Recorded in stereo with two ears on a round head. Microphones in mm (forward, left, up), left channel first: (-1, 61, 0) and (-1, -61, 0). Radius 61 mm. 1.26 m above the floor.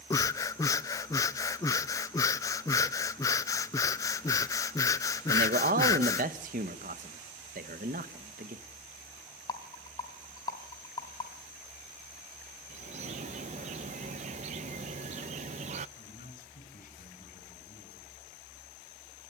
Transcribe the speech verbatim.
When they were all in the best humor possible, they heard a knocking at the gate.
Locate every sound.
0.1 s breathing: 25° left (ahead or behind), 0.5 m
5.3 s a man speaking: 65° right (ahead or behind), 1.1 m
9.5 s a rattle: 30° left (ahead or behind), 3 m
12.7 s a bird: 55° right (ahead or behind), 0.6 m
16.0 s a man speaking: 70° left (ahead or behind), 5.5 m